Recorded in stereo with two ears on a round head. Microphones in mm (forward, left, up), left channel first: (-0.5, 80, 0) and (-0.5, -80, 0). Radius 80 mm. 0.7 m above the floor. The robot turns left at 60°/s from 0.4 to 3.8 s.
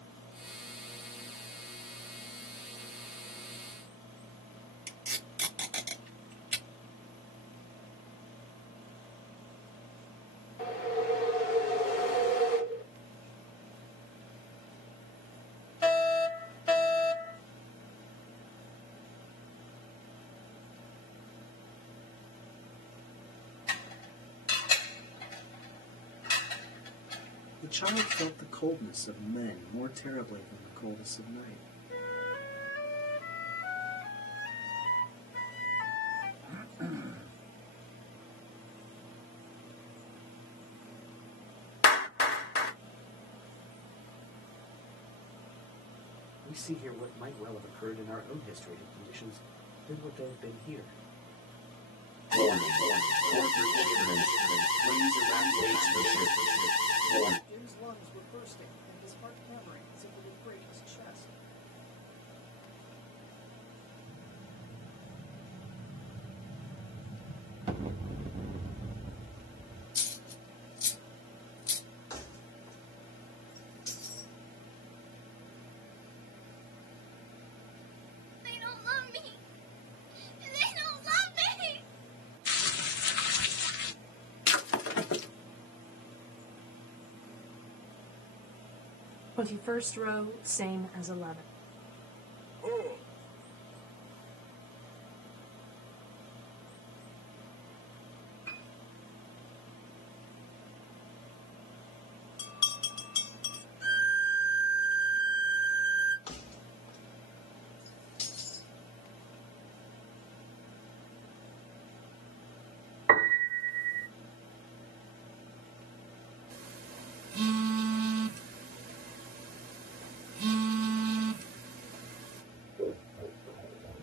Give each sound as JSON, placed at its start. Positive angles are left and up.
{"t": 4.9, "sound": "tape being pulled", "side_deg": -10, "distance_m": 1.5}
{"t": 10.6, "sound": "a whoosh", "side_deg": 45, "distance_m": 1.5}
{"t": 15.8, "sound": "a fire alarm", "side_deg": 25, "distance_m": 3.0}
{"t": 23.7, "sound": "dishes clattering", "side_deg": 25, "distance_m": 2.0}
{"t": 27.6, "sound": "a man speaking", "side_deg": 45, "distance_m": 1.6}
{"t": 31.9, "sound": "a flute", "side_deg": 65, "distance_m": 0.7}
{"t": 36.4, "sound": "throat clearing", "side_deg": -15, "distance_m": 0.5}
{"t": 41.8, "sound": "a clap", "side_deg": 60, "distance_m": 1.2}
{"t": 46.4, "sound": "a man speaking", "side_deg": -5, "distance_m": 1.4}
{"t": 52.3, "sound": "an alarm", "side_deg": 30, "distance_m": 1.0}
{"t": 57.5, "sound": "a woman speaking", "side_deg": 30, "distance_m": 1.5}
{"t": 64.1, "sound": "an explosion", "side_deg": -30, "distance_m": 0.9}
{"t": 70.0, "sound": "a dropped coin", "side_deg": 45, "distance_m": 0.8}
{"t": 72.1, "sound": "keys jangling", "side_deg": 20, "distance_m": 1.9}
{"t": 78.5, "sound": "crying", "side_deg": -50, "distance_m": 0.6}
{"t": 82.5, "sound": "crumpling", "side_deg": 60, "distance_m": 0.9}
{"t": 84.5, "sound": "breaking glass", "side_deg": 70, "distance_m": 0.7}
{"t": 89.4, "sound": "a woman speaking", "side_deg": -10, "distance_m": 0.9}
{"t": 92.6, "sound": "a man speaking", "side_deg": -15, "distance_m": 1.0}
{"t": 98.5, "sound": "a piano", "side_deg": 15, "distance_m": 1.9}
{"t": 102.4, "sound": "a bell", "side_deg": 60, "distance_m": 0.7}
{"t": 103.8, "sound": "a violin", "side_deg": 50, "distance_m": 1.4}
{"t": 106.3, "sound": "keys jangling", "side_deg": 30, "distance_m": 0.6}
{"t": 113.1, "sound": "a piano", "side_deg": -50, "distance_m": 0.6}
{"t": 116.5, "sound": "a phone buzzing", "side_deg": -50, "distance_m": 0.6}
{"t": 122.5, "sound": "scissors", "side_deg": -15, "distance_m": 2.0}